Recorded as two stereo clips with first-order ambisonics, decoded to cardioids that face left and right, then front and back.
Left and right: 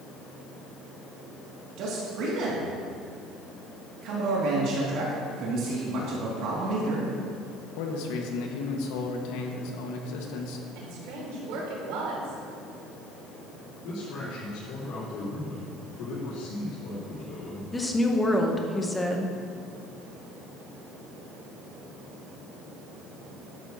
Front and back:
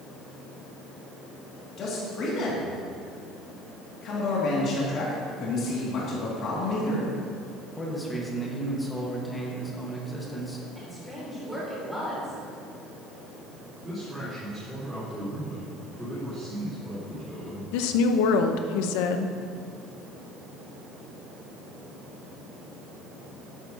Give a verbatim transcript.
Just free them. Commodore and Sheptrack couldn't see much of a problem either. For this reason, the human soul retained its own existence. And strange work it was. This fraction tore out their ruin, for they were seized by Pluto. This new world, he said,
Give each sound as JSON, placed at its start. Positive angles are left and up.
{"t": 1.8, "sound": "a man speaking", "azimuth_deg": -50, "distance_m": 2.5}
{"t": 7.8, "sound": "a man speaking", "azimuth_deg": 80, "distance_m": 1.6}
{"t": 10.8, "sound": "a woman speaking", "azimuth_deg": -90, "distance_m": 4.0}
{"t": 13.8, "sound": "a man speaking", "azimuth_deg": 95, "distance_m": 4.0}
{"t": 17.7, "sound": "a woman speaking", "azimuth_deg": 5, "distance_m": 0.9}